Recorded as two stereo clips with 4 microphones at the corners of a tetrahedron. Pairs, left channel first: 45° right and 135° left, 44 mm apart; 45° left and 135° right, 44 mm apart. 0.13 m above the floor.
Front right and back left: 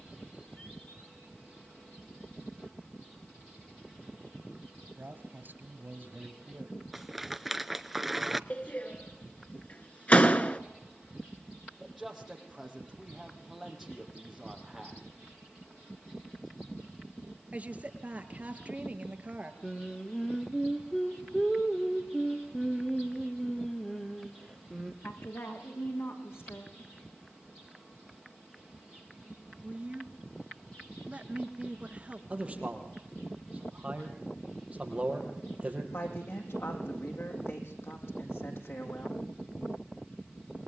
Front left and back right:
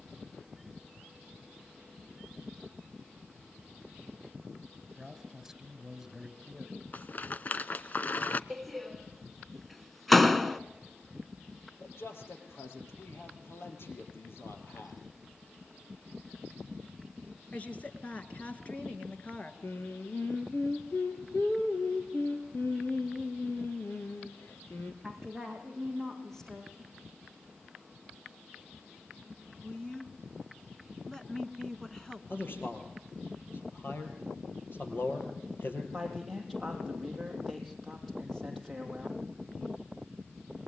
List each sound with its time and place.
5.0 s a man speaking: 140° left, 2.5 m
6.9 s a rattle: 50° left, 0.6 m
8.5 s a door slam: 45° right, 1.0 m
11.8 s a man speaking: 45° left, 4.5 m
17.5 s a woman speaking: 90° left, 2.5 m
19.6 s singing: 30° left, 2.5 m
25.0 s a woman speaking: 40° right, 7 m
29.6 s a woman speaking: 115° left, 1.2 m
32.3 s a man speaking: 70° left, 4.5 m
35.9 s a man speaking: 50° right, 5 m